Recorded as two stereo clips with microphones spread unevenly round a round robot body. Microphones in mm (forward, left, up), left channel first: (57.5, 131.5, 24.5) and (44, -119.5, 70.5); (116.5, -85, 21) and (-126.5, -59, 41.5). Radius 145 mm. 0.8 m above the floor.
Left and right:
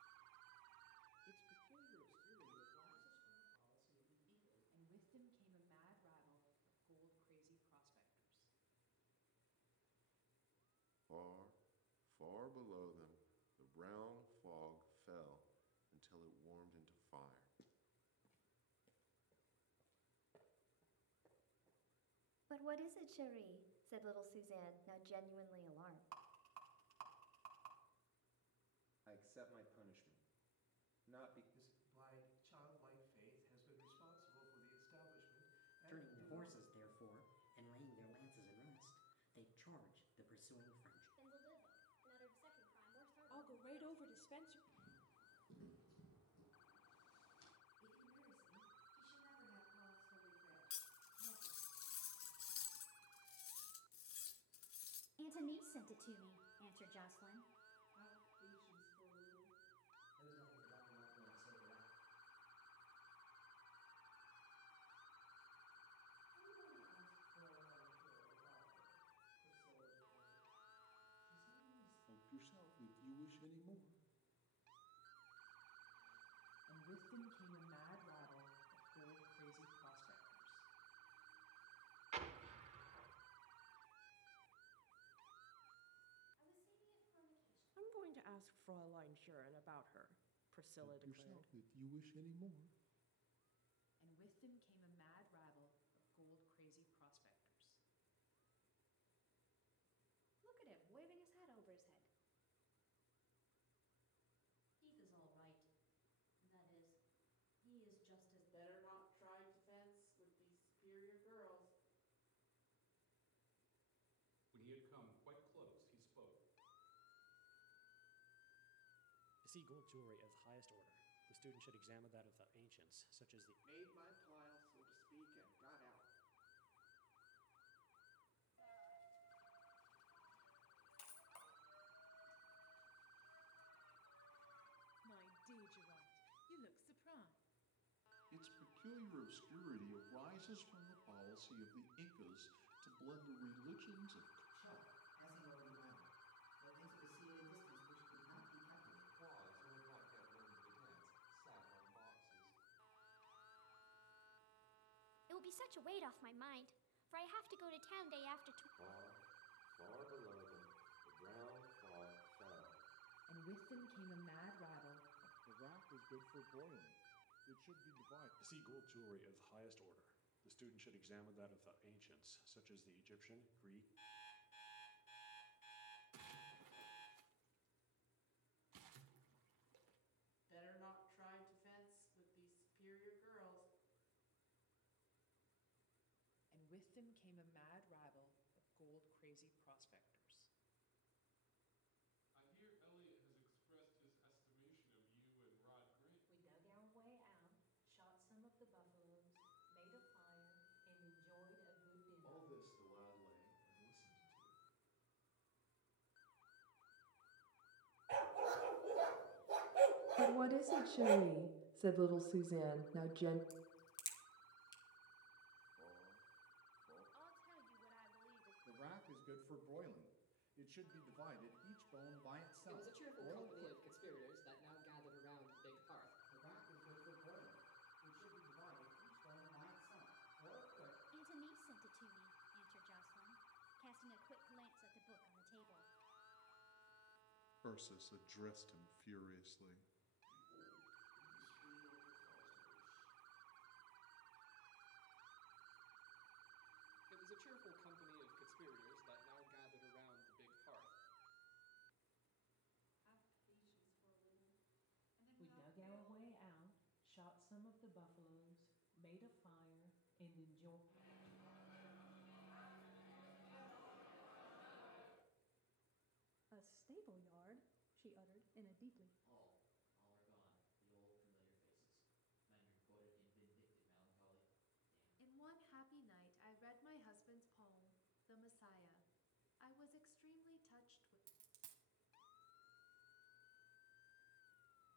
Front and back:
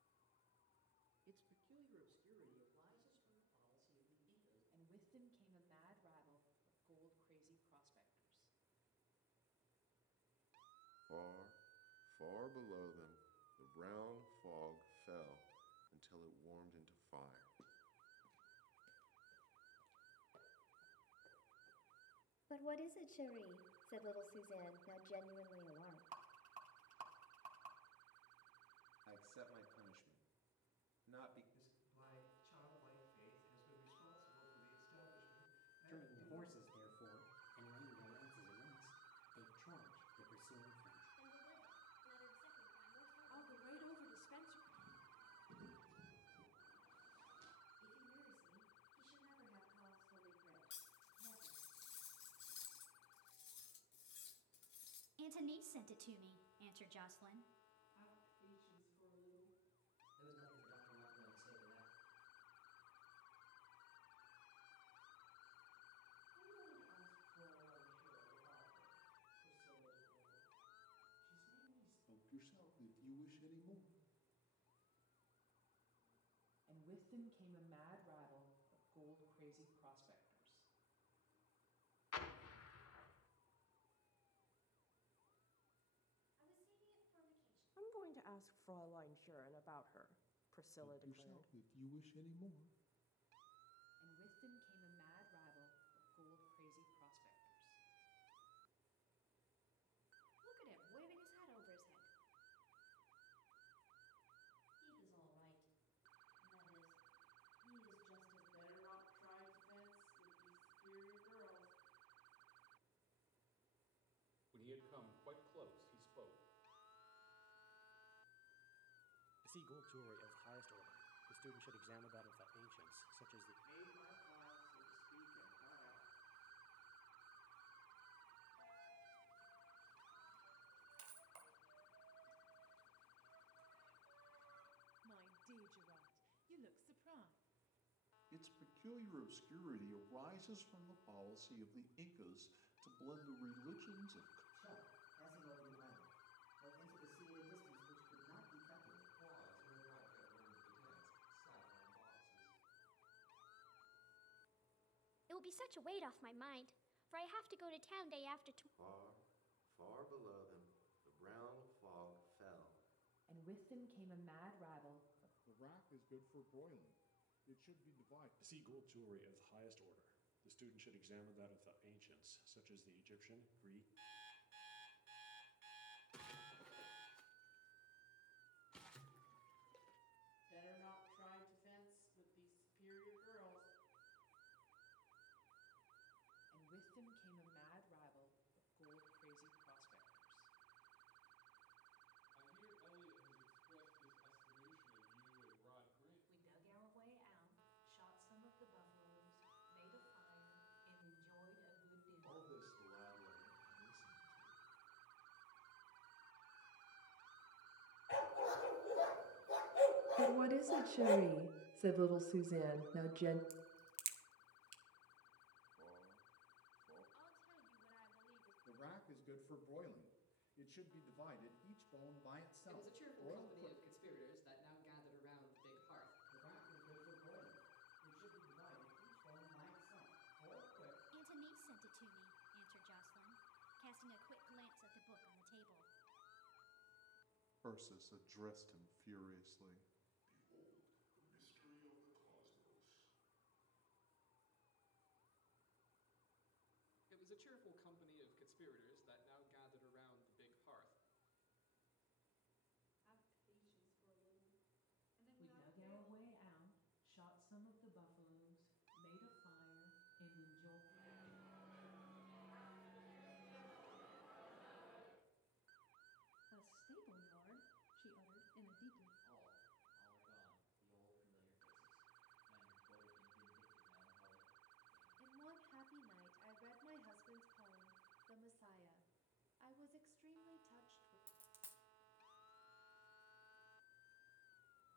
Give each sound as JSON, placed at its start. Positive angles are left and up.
{"t": 1.3, "sound": "a man speaking", "azimuth_deg": -165, "distance_m": 0.6}
{"t": 4.7, "sound": "a woman speaking", "azimuth_deg": -125, "distance_m": 1.7}
{"t": 11.1, "sound": "a man speaking", "azimuth_deg": -140, "distance_m": 0.8}
{"t": 17.6, "sound": "footsteps", "azimuth_deg": 95, "distance_m": 0.8}
{"t": 22.5, "sound": "a woman speaking", "azimuth_deg": -65, "distance_m": 1.1}
{"t": 26.1, "sound": "a rattle", "azimuth_deg": -125, "distance_m": 2.0}
{"t": 29.1, "sound": "a man speaking", "azimuth_deg": 180, "distance_m": 1.1}
{"t": 31.5, "sound": "a man speaking", "azimuth_deg": -10, "distance_m": 8.5}
{"t": 35.9, "sound": "a man speaking", "azimuth_deg": 50, "distance_m": 1.2}
{"t": 41.2, "sound": "a woman speaking", "azimuth_deg": -25, "distance_m": 4.0}
{"t": 43.3, "sound": "a woman speaking", "azimuth_deg": 25, "distance_m": 1.4}
{"t": 44.7, "sound": "footsteps", "azimuth_deg": 145, "distance_m": 4.5}
{"t": 47.8, "sound": "a woman speaking", "azimuth_deg": 145, "distance_m": 6.5}
{"t": 50.7, "sound": "cutlery clinking", "azimuth_deg": 50, "distance_m": 0.6}
{"t": 55.2, "sound": "a woman speaking", "azimuth_deg": 165, "distance_m": 0.8}
{"t": 58.0, "sound": "a woman speaking", "azimuth_deg": 20, "distance_m": 7.5}
{"t": 60.2, "sound": "a man speaking", "azimuth_deg": -175, "distance_m": 7.5}
{"t": 66.3, "sound": "a woman speaking", "azimuth_deg": 160, "distance_m": 7.0}
{"t": 72.1, "sound": "a man speaking", "azimuth_deg": 35, "distance_m": 1.6}
{"t": 76.7, "sound": "a woman speaking", "azimuth_deg": 105, "distance_m": 1.3}
{"t": 82.1, "sound": "an explosion", "azimuth_deg": -30, "distance_m": 0.9}
{"t": 86.4, "sound": "a woman speaking", "azimuth_deg": 125, "distance_m": 6.0}
{"t": 87.8, "sound": "a woman speaking", "azimuth_deg": -65, "distance_m": 0.7}
{"t": 90.8, "sound": "a man speaking", "azimuth_deg": -40, "distance_m": 0.7}
{"t": 94.0, "sound": "a woman speaking", "azimuth_deg": 115, "distance_m": 0.9}
{"t": 100.4, "sound": "a woman speaking", "azimuth_deg": 175, "distance_m": 1.5}
{"t": 104.8, "sound": "a woman speaking", "azimuth_deg": 50, "distance_m": 5.0}
{"t": 108.5, "sound": "a woman speaking", "azimuth_deg": 25, "distance_m": 4.0}
{"t": 114.5, "sound": "a man speaking", "azimuth_deg": -120, "distance_m": 3.5}
{"t": 119.4, "sound": "a man speaking", "azimuth_deg": -105, "distance_m": 0.6}
{"t": 123.6, "sound": "a woman speaking", "azimuth_deg": 0, "distance_m": 8.5}
{"t": 128.6, "sound": "a dropped coin", "azimuth_deg": 130, "distance_m": 1.3}
{"t": 135.0, "sound": "a woman speaking", "azimuth_deg": 115, "distance_m": 0.6}
{"t": 138.3, "sound": "a man speaking", "azimuth_deg": -110, "distance_m": 1.5}
{"t": 144.5, "sound": "a man speaking", "azimuth_deg": 90, "distance_m": 7.0}
{"t": 149.2, "sound": "a woman speaking", "azimuth_deg": -20, "distance_m": 5.5}
{"t": 155.3, "sound": "a woman speaking", "azimuth_deg": -95, "distance_m": 0.6}
{"t": 158.8, "sound": "a man speaking", "azimuth_deg": -165, "distance_m": 1.9}
{"t": 163.3, "sound": "a woman speaking", "azimuth_deg": 90, "distance_m": 1.0}
{"t": 165.5, "sound": "a man speaking", "azimuth_deg": -35, "distance_m": 0.7}
{"t": 168.4, "sound": "a man speaking", "azimuth_deg": 155, "distance_m": 1.0}
{"t": 174.0, "sound": "an alarm clock", "azimuth_deg": 155, "distance_m": 4.5}
{"t": 176.1, "sound": "a splash", "azimuth_deg": -95, "distance_m": 1.3}
{"t": 180.5, "sound": "a woman speaking", "azimuth_deg": 55, "distance_m": 6.0}
{"t": 186.5, "sound": "a woman speaking", "azimuth_deg": 45, "distance_m": 1.1}
{"t": 192.3, "sound": "a man speaking", "azimuth_deg": 100, "distance_m": 5.5}
{"t": 196.3, "sound": "a woman speaking", "azimuth_deg": -175, "distance_m": 2.5}
{"t": 202.2, "sound": "a man speaking", "azimuth_deg": 140, "distance_m": 3.5}
{"t": 208.1, "sound": "a dog barking", "azimuth_deg": -50, "distance_m": 1.9}
{"t": 210.2, "sound": "a woman speaking", "azimuth_deg": -165, "distance_m": 0.9}
{"t": 213.5, "sound": "a crack", "azimuth_deg": 150, "distance_m": 1.0}
{"t": 215.8, "sound": "a man speaking", "azimuth_deg": -170, "distance_m": 1.4}
{"t": 217.1, "sound": "a woman speaking", "azimuth_deg": -5, "distance_m": 1.5}
{"t": 218.7, "sound": "a man speaking", "azimuth_deg": -40, "distance_m": 1.3}
{"t": 222.7, "sound": "a man speaking", "azimuth_deg": 25, "distance_m": 3.5}
{"t": 226.3, "sound": "a man speaking", "azimuth_deg": 30, "distance_m": 4.5}
{"t": 231.1, "sound": "a woman speaking", "azimuth_deg": 175, "distance_m": 0.7}
{"t": 237.6, "sound": "a man speaking", "azimuth_deg": 95, "distance_m": 0.7}
{"t": 240.3, "sound": "a man speaking", "azimuth_deg": -150, "distance_m": 5.0}
{"t": 247.1, "sound": "a man speaking", "azimuth_deg": -35, "distance_m": 1.8}
{"t": 253.0, "sound": "a woman speaking", "azimuth_deg": 85, "distance_m": 4.0}
{"t": 255.4, "sound": "a woman speaking", "azimuth_deg": 25, "distance_m": 1.4}
{"t": 260.9, "sound": "a microwave", "azimuth_deg": 85, "distance_m": 1.6}
{"t": 266.5, "sound": "a woman speaking", "azimuth_deg": -5, "distance_m": 0.8}
{"t": 269.2, "sound": "a man speaking", "azimuth_deg": 145, "distance_m": 7.0}
{"t": 275.2, "sound": "a woman speaking", "azimuth_deg": 105, "distance_m": 1.1}
{"t": 281.3, "sound": "a dropped coin", "azimuth_deg": -105, "distance_m": 1.4}